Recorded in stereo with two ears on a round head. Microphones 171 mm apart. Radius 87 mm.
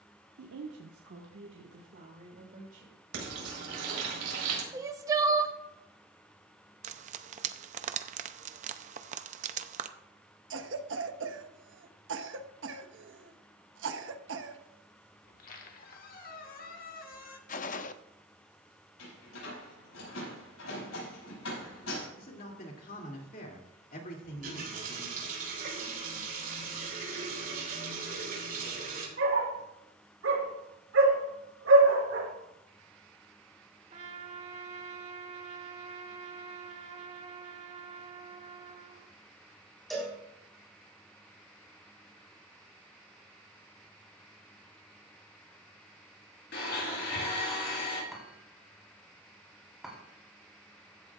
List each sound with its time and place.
0.4 s a woman speaking: 75° right (ahead or behind), 1.4 m; by 3.0 s 40° right (ahead or behind), 3 m
3.1 s frying: 80° right, 4.5 m
4.7 s crying: 15° right (ahead or behind), 0.7 m
6.8 s frying: 40° right (ahead or behind), 0.6 m
10.5 s a cough: 65° right (ahead or behind), 1.3 m
15.2 s a squeak: 50° left (ahead or behind), 1.4 m
17.5 s a gunshot: 40° left (ahead or behind), 0.6 m
19.0 s a door slam: 85° left, 6.5 m
22.2 s a man speaking: 45° left (ahead or behind), 2.5 m
24.2 s a running tap: 45° right (ahead or behind), 7.5 m
29.2 s a dog barking: 75° right (ahead or behind), 5 m
33.9 s a trumpet: 35° right (ahead or behind), 1.8 m
39.9 s a cowbell: centre (ahead or behind), 4.5 m
46.5 s a blender: 55° left (ahead or behind), 4.5 m
48.1 s a chime: centre (ahead or behind), 4 m